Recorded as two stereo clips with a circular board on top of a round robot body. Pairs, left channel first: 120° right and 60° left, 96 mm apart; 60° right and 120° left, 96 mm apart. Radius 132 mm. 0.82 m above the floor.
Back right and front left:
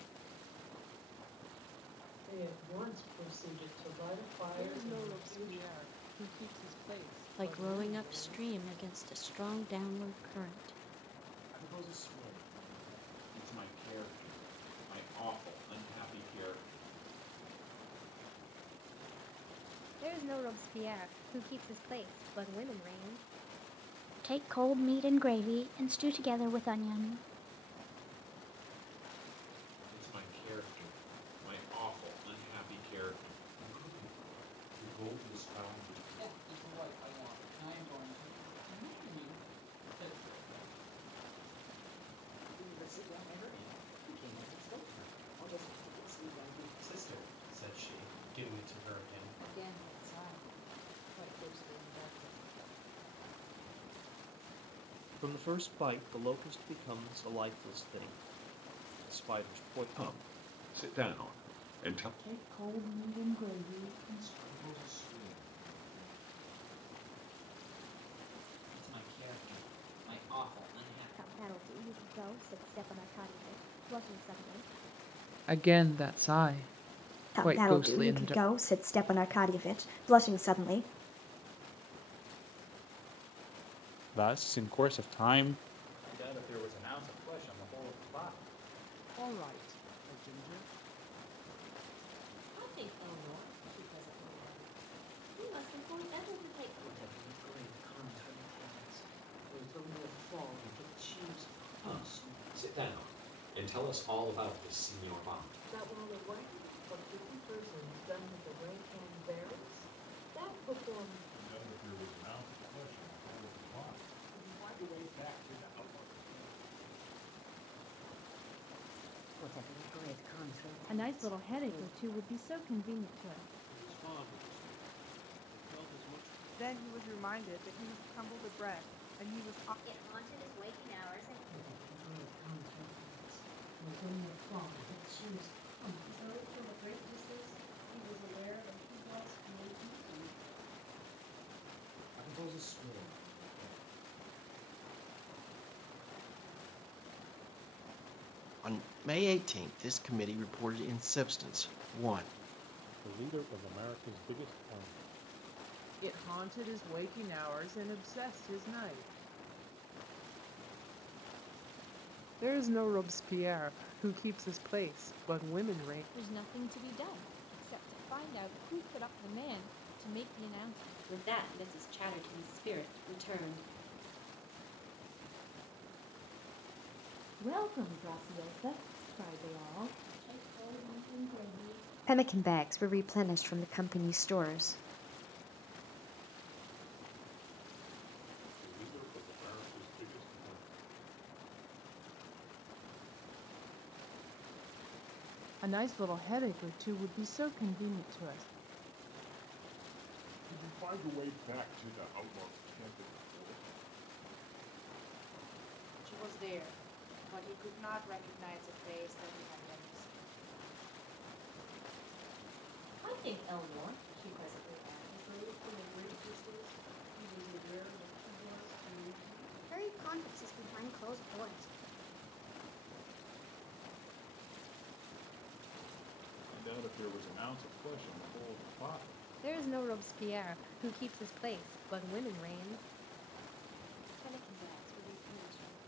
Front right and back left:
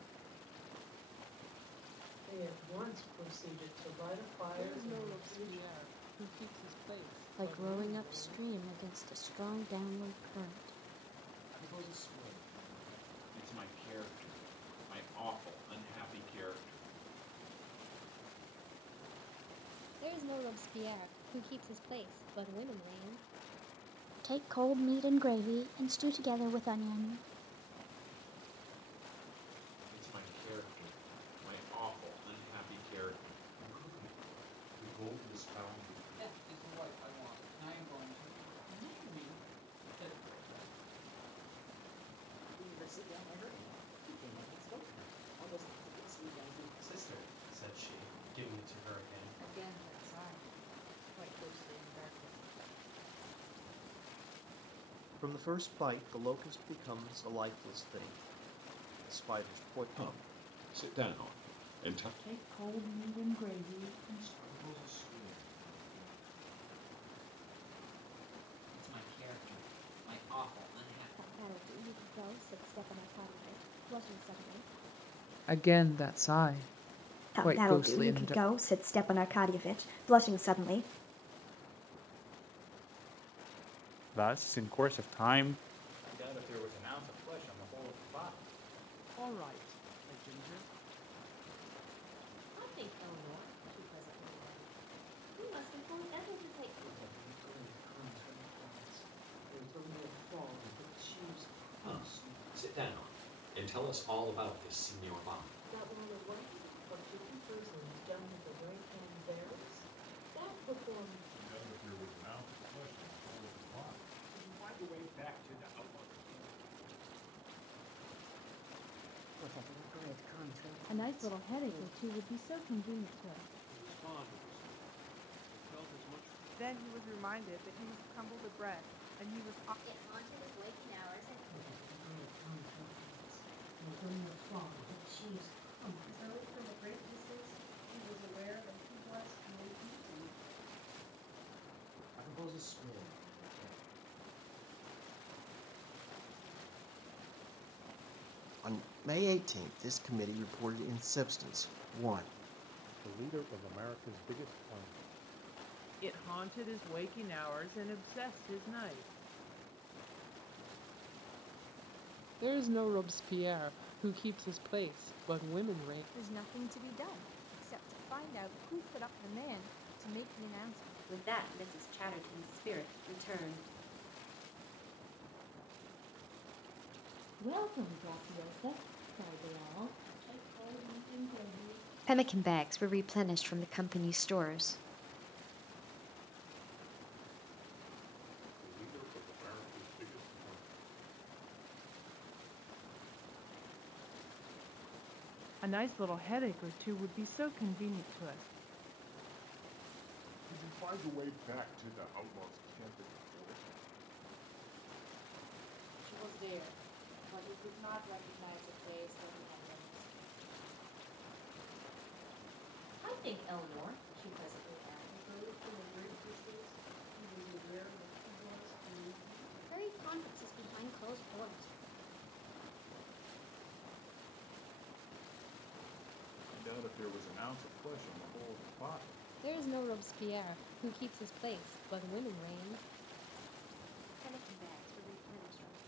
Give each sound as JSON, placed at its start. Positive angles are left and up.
{"t": 2.3, "sound": "a woman speaking", "azimuth_deg": 65, "distance_m": 4.5}
{"t": 4.6, "sound": "a woman speaking", "azimuth_deg": 95, "distance_m": 1.2}
{"t": 7.4, "sound": "a woman speaking", "azimuth_deg": 150, "distance_m": 0.7}
{"t": 11.5, "sound": "a man speaking", "azimuth_deg": -95, "distance_m": 3.0}
{"t": 13.3, "sound": "a man speaking", "azimuth_deg": -155, "distance_m": 4.0}
{"t": 20.0, "sound": "a woman speaking", "azimuth_deg": 130, "distance_m": 0.8}
{"t": 24.2, "sound": "a woman speaking", "azimuth_deg": 130, "distance_m": 0.6}
{"t": 29.9, "sound": "a man speaking", "azimuth_deg": 75, "distance_m": 2.5}
{"t": 33.6, "sound": "a man speaking", "azimuth_deg": 75, "distance_m": 5.0}
{"t": 36.2, "sound": "a man speaking", "azimuth_deg": 95, "distance_m": 5.5}
{"t": 38.7, "sound": "a woman speaking", "azimuth_deg": 90, "distance_m": 6.5}
{"t": 42.6, "sound": "a man speaking", "azimuth_deg": -115, "distance_m": 3.5}
{"t": 46.8, "sound": "a man speaking", "azimuth_deg": 70, "distance_m": 6.5}
{"t": 49.4, "sound": "a woman speaking", "azimuth_deg": -160, "distance_m": 4.0}
{"t": 55.2, "sound": "a man speaking", "azimuth_deg": 75, "distance_m": 1.0}
{"t": 60.0, "sound": "a man speaking", "azimuth_deg": 130, "distance_m": 1.5}
{"t": 62.2, "sound": "a woman speaking", "azimuth_deg": 20, "distance_m": 1.6}
{"t": 64.4, "sound": "a man speaking", "azimuth_deg": 105, "distance_m": 6.5}
{"t": 68.7, "sound": "a man speaking", "azimuth_deg": 85, "distance_m": 7.0}
{"t": 71.2, "sound": "a woman speaking", "azimuth_deg": 130, "distance_m": 0.7}
{"t": 75.5, "sound": "a woman speaking", "azimuth_deg": -10, "distance_m": 0.5}
{"t": 77.3, "sound": "a woman speaking", "azimuth_deg": -95, "distance_m": 0.9}
{"t": 84.2, "sound": "a man speaking", "azimuth_deg": -125, "distance_m": 0.5}
{"t": 86.0, "sound": "a man speaking", "azimuth_deg": -175, "distance_m": 4.0}
{"t": 89.2, "sound": "a woman speaking", "azimuth_deg": -135, "distance_m": 0.8}
{"t": 92.6, "sound": "a woman speaking", "azimuth_deg": 90, "distance_m": 3.0}
{"t": 96.8, "sound": "a woman speaking", "azimuth_deg": 155, "distance_m": 3.5}
{"t": 101.8, "sound": "a man speaking", "azimuth_deg": 90, "distance_m": 7.5}
{"t": 105.7, "sound": "a woman speaking", "azimuth_deg": 130, "distance_m": 4.0}
{"t": 111.3, "sound": "a man speaking", "azimuth_deg": -175, "distance_m": 4.0}
{"t": 114.3, "sound": "a man speaking", "azimuth_deg": -145, "distance_m": 4.0}
{"t": 119.4, "sound": "a woman speaking", "azimuth_deg": 175, "distance_m": 1.2}
{"t": 120.9, "sound": "a woman speaking", "azimuth_deg": -25, "distance_m": 0.7}
{"t": 123.7, "sound": "a man speaking", "azimuth_deg": -135, "distance_m": 2.5}
{"t": 126.6, "sound": "a woman speaking", "azimuth_deg": -175, "distance_m": 0.8}
{"t": 129.8, "sound": "a woman speaking", "azimuth_deg": 175, "distance_m": 3.5}
{"t": 131.5, "sound": "a woman speaking", "azimuth_deg": 85, "distance_m": 7.5}
{"t": 136.1, "sound": "a woman speaking", "azimuth_deg": 55, "distance_m": 6.0}
{"t": 142.2, "sound": "a man speaking", "azimuth_deg": 75, "distance_m": 6.0}
{"t": 148.6, "sound": "a man speaking", "azimuth_deg": 140, "distance_m": 1.0}
{"t": 153.0, "sound": "a man speaking", "azimuth_deg": 70, "distance_m": 0.6}
{"t": 156.0, "sound": "a woman speaking", "azimuth_deg": 10, "distance_m": 0.7}
{"t": 162.4, "sound": "a woman speaking", "azimuth_deg": 115, "distance_m": 0.5}
{"t": 166.1, "sound": "a woman speaking", "azimuth_deg": -110, "distance_m": 0.7}
{"t": 171.1, "sound": "a woman speaking", "azimuth_deg": -130, "distance_m": 2.0}
{"t": 177.4, "sound": "a woman speaking", "azimuth_deg": 125, "distance_m": 1.4}
{"t": 180.2, "sound": "a woman speaking", "azimuth_deg": 90, "distance_m": 6.5}
{"t": 182.1, "sound": "a woman speaking", "azimuth_deg": -145, "distance_m": 0.7}
{"t": 188.6, "sound": "a man speaking", "azimuth_deg": -135, "distance_m": 5.0}
{"t": 195.6, "sound": "a woman speaking", "azimuth_deg": 60, "distance_m": 0.5}
{"t": 200.5, "sound": "a man speaking", "azimuth_deg": 80, "distance_m": 1.7}
{"t": 206.1, "sound": "a woman speaking", "azimuth_deg": 150, "distance_m": 2.5}
{"t": 213.0, "sound": "a woman speaking", "azimuth_deg": 85, "distance_m": 5.0}
{"t": 215.1, "sound": "a woman speaking", "azimuth_deg": 75, "distance_m": 6.5}
{"t": 219.7, "sound": "a woman speaking", "azimuth_deg": -70, "distance_m": 1.6}
{"t": 226.5, "sound": "a man speaking", "azimuth_deg": -110, "distance_m": 1.7}
{"t": 229.4, "sound": "a woman speaking", "azimuth_deg": -45, "distance_m": 0.7}
{"t": 234.2, "sound": "a woman speaking", "azimuth_deg": -140, "distance_m": 2.5}